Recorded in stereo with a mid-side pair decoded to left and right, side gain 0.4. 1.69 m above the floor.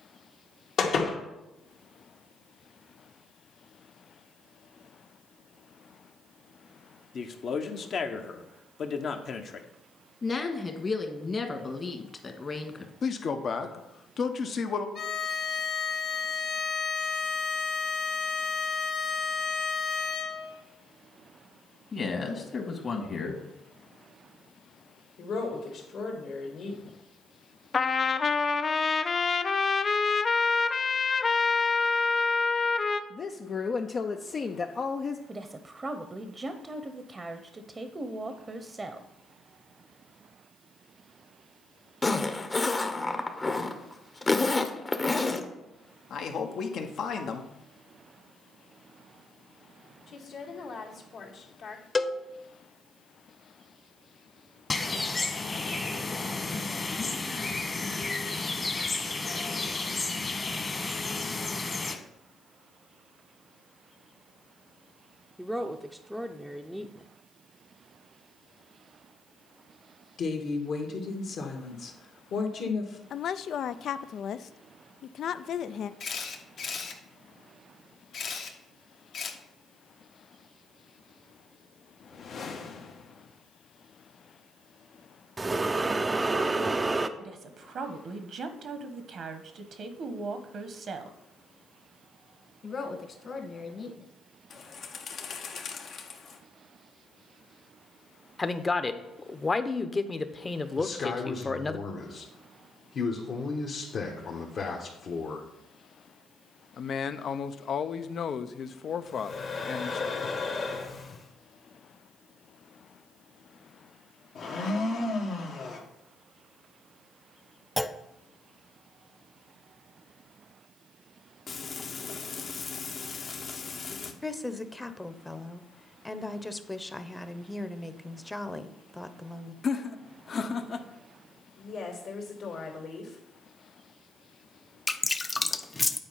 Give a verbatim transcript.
The explosion staggered her, but did not penetrate. Nan had really never believed that rain could... Please go back. Don't you see what... Yes, there was one here. He wrote with extraordinary neatness. This grew until it seemed that all his... Vanessa probably jumped out of the carriage to take a walk herself. I hope we can find them. She stood in the lattice porch, dark. He wrote with extraordinary neatness. Davy waited in silence, watching a... F Unless you are a capitalist, you cannot visit him. Vanessa probably jumped out of the carriage to take a walk herself. He wrote with extraordinary neatness. Having got it, why do you give me the pain of looking at you for another... Enormous. He was only a speck on the vast floor. A man almost always knows his forefather and... Chris is a capital fellow, and I just wish I had him here to make things jolly, thought the lone. Yes, there is a door, I believe.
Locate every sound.
0.8 s a door slam: 65° left, 2 m
7.1 s a man speaking: 55° left, 1.3 m
10.2 s a woman speaking: 35° left, 1.6 m
13.0 s a man speaking: 50° left, 1.0 m
14.9 s a violin: 60° left, 1.1 m
21.9 s a man speaking: 50° left, 2 m
25.2 s a woman speaking: 60° left, 2.5 m
27.7 s a trumpet: 40° left, 0.5 m
33.1 s a woman speaking: 45° left, 0.6 m
35.3 s a woman speaking: 30° right, 0.9 m
42.0 s a zipper: 25° left, 0.9 m
46.1 s a man speaking: 70° left, 1.3 m
50.1 s a woman speaking: 70° left, 2.5 m
52.0 s a cowbell: 30° left, 1.1 m
54.7 s a bird: 30° left, 1.4 m
65.4 s a woman speaking: 5° right, 0.7 m
70.2 s a woman speaking: 65° left, 2 m
73.1 s a woman speaking: 65° left, 0.5 m
76.0 s a camera shutter: 60° left, 1.4 m
82.0 s a whoosh: 70° left, 1.3 m
85.4 s breathing: 30° right, 0.6 m
87.2 s a woman speaking: 65° right, 1.2 m
92.6 s a woman speaking: 45° left, 2 m
94.5 s a bird: 60° left, 1.2 m
98.4 s a man speaking: 25° left, 0.9 m
100.8 s a man speaking: 55° left, 1.5 m
106.8 s a man speaking: 60° left, 0.7 m
109.0 s breathing: 50° left, 1.8 m
114.3 s a blender: 70° left, 1.8 m
117.8 s a clunk: 5° left, 0.5 m
121.5 s frying: 50° left, 1.2 m
124.2 s a woman speaking: 10° left, 0.9 m
129.6 s laughter: 50° left, 1.0 m
131.6 s a woman speaking: 65° left, 2.5 m
134.9 s dripping: 25° left, 0.7 m